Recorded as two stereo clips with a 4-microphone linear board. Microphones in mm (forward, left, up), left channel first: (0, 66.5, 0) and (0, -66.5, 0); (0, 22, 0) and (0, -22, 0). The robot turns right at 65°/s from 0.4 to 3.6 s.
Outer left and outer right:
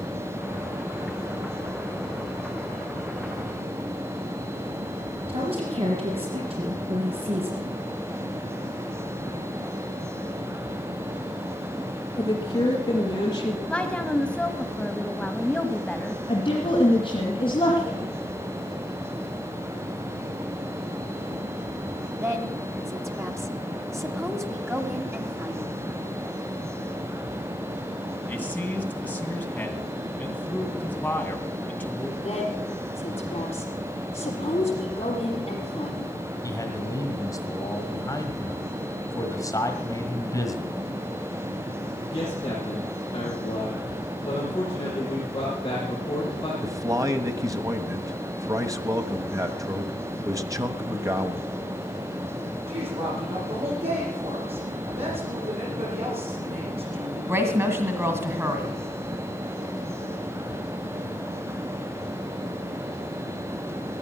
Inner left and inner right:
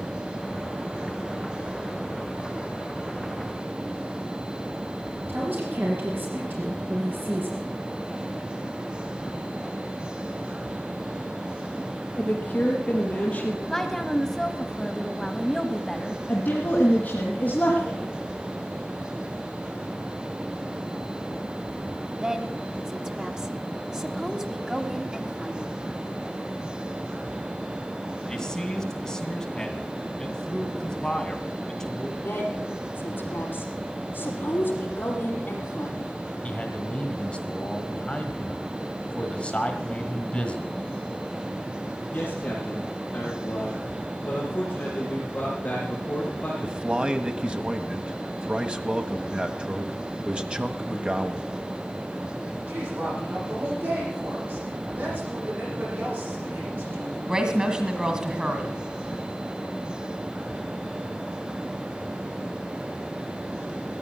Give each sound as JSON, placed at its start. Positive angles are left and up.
{"t": 5.3, "sound": "a woman speaking", "side_deg": -45, "distance_m": 3.5}
{"t": 12.2, "sound": "a woman speaking", "side_deg": 30, "distance_m": 5.0}
{"t": 13.7, "sound": "a woman speaking", "side_deg": 10, "distance_m": 1.0}
{"t": 16.3, "sound": "a woman speaking", "side_deg": 40, "distance_m": 2.0}
{"t": 22.2, "sound": "a woman speaking", "side_deg": -20, "distance_m": 1.1}
{"t": 28.3, "sound": "a man speaking", "side_deg": 10, "distance_m": 2.5}
{"t": 32.2, "sound": "a woman speaking", "side_deg": 45, "distance_m": 5.5}
{"t": 36.4, "sound": "a man speaking", "side_deg": 25, "distance_m": 1.7}
{"t": 42.1, "sound": "a man speaking", "side_deg": 30, "distance_m": 6.5}
{"t": 46.6, "sound": "a man speaking", "side_deg": -25, "distance_m": 1.1}
{"t": 52.7, "sound": "a woman speaking", "side_deg": -50, "distance_m": 8.0}
{"t": 57.3, "sound": "a woman speaking", "side_deg": -20, "distance_m": 1.7}